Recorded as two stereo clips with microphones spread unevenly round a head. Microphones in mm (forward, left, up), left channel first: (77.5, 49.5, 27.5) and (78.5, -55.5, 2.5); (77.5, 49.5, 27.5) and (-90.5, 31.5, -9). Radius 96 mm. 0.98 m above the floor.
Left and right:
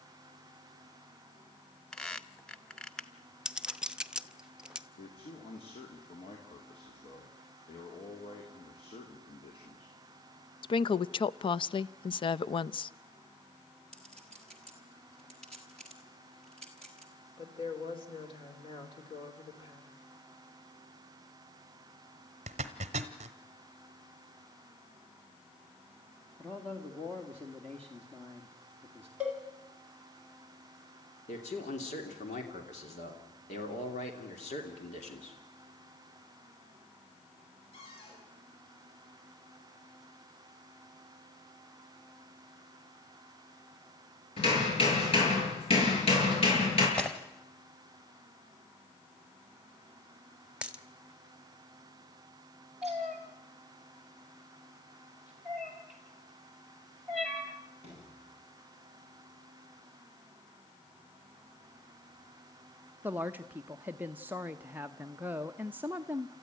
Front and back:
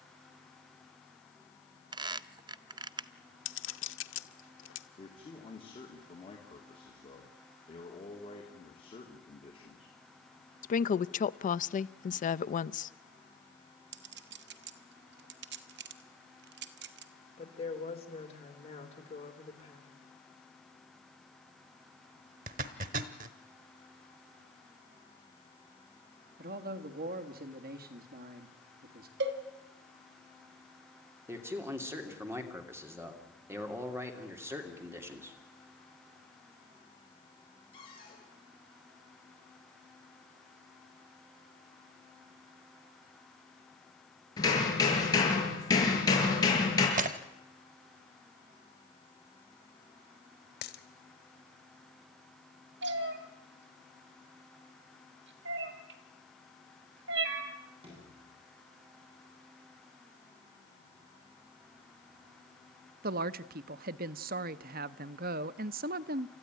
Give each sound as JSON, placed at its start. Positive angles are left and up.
{"t": 1.9, "sound": "a squeak", "azimuth_deg": 130, "distance_m": 0.5}
{"t": 3.5, "sound": "a clink", "azimuth_deg": -10, "distance_m": 0.8}
{"t": 5.0, "sound": "a man speaking", "azimuth_deg": 65, "distance_m": 2.5}
{"t": 10.6, "sound": "a woman speaking", "azimuth_deg": 50, "distance_m": 0.6}
{"t": 13.9, "sound": "a clink", "azimuth_deg": 175, "distance_m": 1.1}
{"t": 17.4, "sound": "a woman speaking", "azimuth_deg": 60, "distance_m": 3.5}
{"t": 22.5, "sound": "a zipper", "azimuth_deg": -125, "distance_m": 1.0}
{"t": 26.4, "sound": "a man speaking", "azimuth_deg": 175, "distance_m": 1.8}
{"t": 29.2, "sound": "a cowbell", "azimuth_deg": 180, "distance_m": 1.6}
{"t": 31.3, "sound": "a man speaking", "azimuth_deg": 115, "distance_m": 3.0}
{"t": 37.7, "sound": "a cupboard door", "azimuth_deg": 65, "distance_m": 7.5}
{"t": 44.4, "sound": "hammering", "azimuth_deg": 70, "distance_m": 6.5}
{"t": 47.0, "sound": "breaking glass", "azimuth_deg": 155, "distance_m": 0.9}
{"t": 50.6, "sound": "a dropped coin", "azimuth_deg": -10, "distance_m": 1.3}
{"t": 52.8, "sound": "a cat meowing", "azimuth_deg": 180, "distance_m": 1.9}
{"t": 57.8, "sound": "a sliding door", "azimuth_deg": 130, "distance_m": 9.0}
{"t": 63.0, "sound": "a woman speaking", "azimuth_deg": -160, "distance_m": 0.6}